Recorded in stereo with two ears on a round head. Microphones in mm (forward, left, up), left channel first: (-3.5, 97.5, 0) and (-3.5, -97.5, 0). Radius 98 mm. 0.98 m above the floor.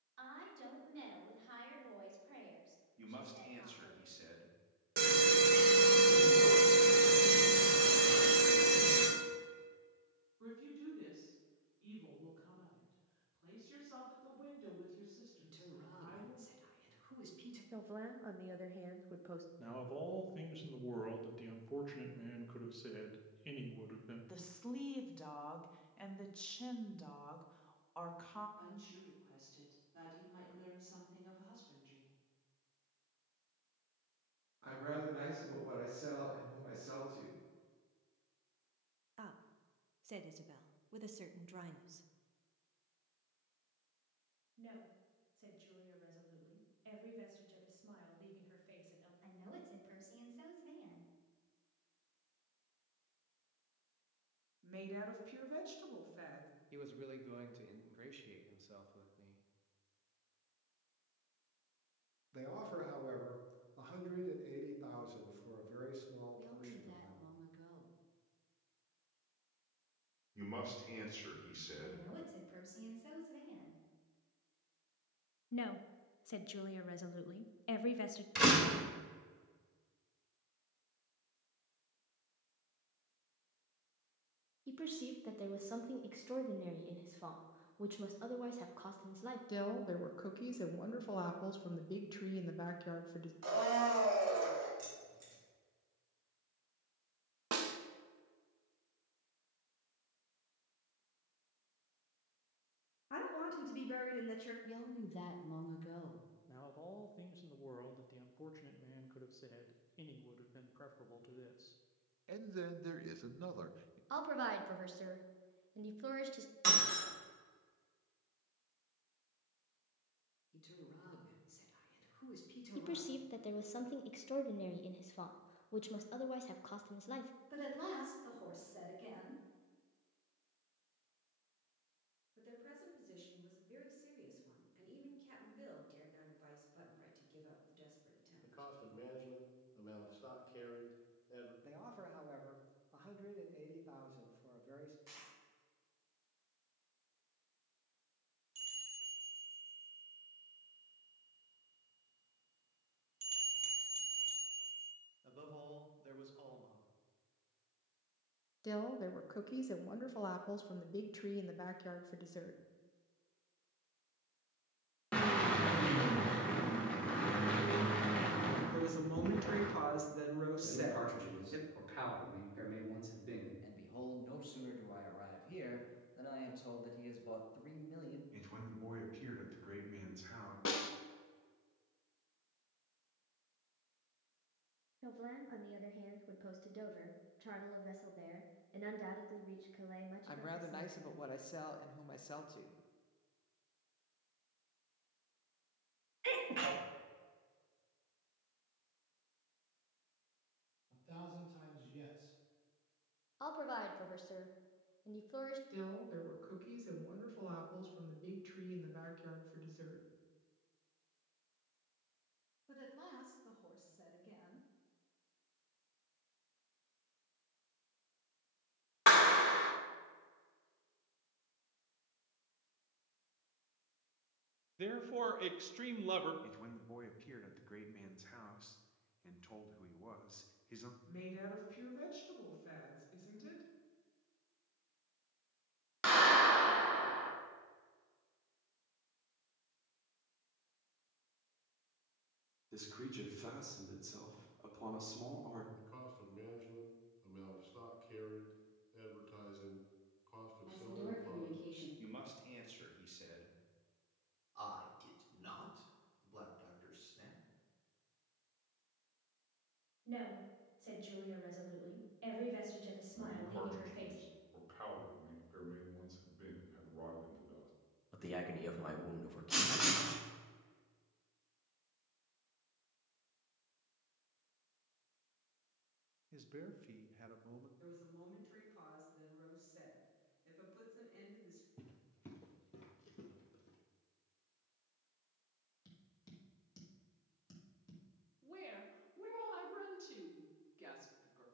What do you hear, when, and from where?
0.2 s a woman speaking: 55° right (ahead or behind), 3 m
3.0 s a man speaking: 65° right (ahead or behind), 2.0 m
5.0 s an alarm: 45° right (ahead or behind), 1.7 m
10.4 s a woman speaking: 65° right (ahead or behind), 3 m
15.4 s a man speaking: 60° right (ahead or behind), 2 m
17.7 s a woman speaking: 10° right (ahead or behind), 0.8 m
19.6 s a man speaking: centre (ahead or behind), 1.2 m
24.3 s a woman speaking: 5° left (ahead or behind), 1.0 m
28.6 s a woman speaking: 50° right (ahead or behind), 3.5 m
34.6 s a woman speaking: 50° right (ahead or behind), 2 m
39.2 s a woman speaking: 30° right (ahead or behind), 0.5 m
44.6 s a woman speaking: 55° right (ahead or behind), 2 m
49.2 s a woman speaking: 35° right (ahead or behind), 3 m
54.6 s a woman speaking: 70° right (ahead or behind), 1.5 m
56.7 s a man speaking: 30° right (ahead or behind), 0.8 m
62.3 s a man speaking: 50° right (ahead or behind), 1.5 m
66.4 s a woman speaking: 55° right (ahead or behind), 1.1 m
70.3 s a man speaking: 15° right (ahead or behind), 2.5 m
71.8 s a woman speaking: 30° right (ahead or behind), 3.5 m
75.5 s a woman speaking: 70° left (ahead or behind), 0.6 m
78.3 s a door slam: centre (ahead or behind), 2.5 m
84.7 s a woman speaking: 10° right (ahead or behind), 0.9 m
89.5 s a woman speaking: 20° left (ahead or behind), 0.7 m
93.4 s a blender: 60° right (ahead or behind), 2.5 m
94.8 s keys jangling: 35° right (ahead or behind), 2.5 m
97.5 s a snare drum: 75° right (ahead or behind), 1.0 m
103.1 s a woman speaking: 40° left (ahead or behind), 0.8 m
104.6 s a woman speaking: 30° left (ahead or behind), 0.9 m
106.5 s a man speaking: 15° left (ahead or behind), 0.7 m
112.3 s a man speaking: 70° right (ahead or behind), 0.6 m
114.1 s a woman speaking: 55° right (ahead or behind), 0.8 m
116.6 s breaking glass: 50° right (ahead or behind), 3.5 m
120.5 s a man speaking: 50° left (ahead or behind), 1.9 m
122.8 s a woman speaking: 30° left (ahead or behind), 0.6 m
127.5 s a woman speaking: 30° right (ahead or behind), 3.5 m
132.4 s a woman speaking: 40° right (ahead or behind), 3 m
138.4 s a man speaking: 15° left (ahead or behind), 1.6 m
141.6 s a man speaking: 10° right (ahead or behind), 1.3 m
145.1 s a dropped coin: 15° right (ahead or behind), 3.5 m
148.6 s a bell: 30° right (ahead or behind), 2.5 m
155.2 s a man speaking: 35° right (ahead or behind), 1.2 m
158.6 s a woman speaking: 15° left (ahead or behind), 0.6 m
165.1 s a drill: 5° left (ahead or behind), 1.1 m
168.7 s a woman speaking: 70° right (ahead or behind), 1.6 m
170.6 s a man speaking: 50° right (ahead or behind), 3 m
173.6 s a man speaking: 40° left (ahead or behind), 1.4 m
178.3 s a man speaking: 30° right (ahead or behind), 2.5 m
180.7 s a snare drum: 60° left (ahead or behind), 1.0 m
185.0 s a woman speaking: 50° right (ahead or behind), 0.8 m
190.3 s a woman speaking: 20° left (ahead or behind), 0.6 m
196.2 s a sneeze: 55° right (ahead or behind), 1.4 m
200.9 s a man speaking: 35° right (ahead or behind), 3.5 m
203.4 s a woman speaking: 20° left (ahead or behind), 0.8 m
205.7 s a woman speaking: 50° right (ahead or behind), 2.5 m
212.7 s a woman speaking: 5° left (ahead or behind), 1.8 m
219.1 s a clap: 60° left (ahead or behind), 2 m
224.8 s a man speaking: 35° right (ahead or behind), 0.6 m
226.4 s a man speaking: 5° left (ahead or behind), 0.8 m
231.0 s a woman speaking: 40° left (ahead or behind), 1.9 m
236.0 s a clap: 5° right (ahead or behind), 3 m
242.7 s a man speaking: 15° right (ahead or behind), 2.5 m
245.8 s a man speaking: 5° right (ahead or behind), 2.5 m
250.7 s a woman speaking: 25° right (ahead or behind), 2 m
252.0 s a man speaking: 30° right (ahead or behind), 1.6 m
254.6 s a man speaking: 30° right (ahead or behind), 3.5 m
260.1 s a woman speaking: 55° right (ahead or behind), 4 m
263.1 s a man speaking: 15° right (ahead or behind), 3.5 m
268.1 s a man speaking: centre (ahead or behind), 1.3 m
269.5 s writing: centre (ahead or behind), 1.5 m
276.3 s a man speaking: 35° right (ahead or behind), 0.7 m
277.8 s a woman speaking: 50° right (ahead or behind), 3 m
281.8 s footsteps: 10° right (ahead or behind), 1.1 m; by 283.8 s 50° left (ahead or behind), 1.7 m
285.9 s tapping: 15° left (ahead or behind), 1.6 m
288.4 s a woman speaking: 10° right (ahead or behind), 2 m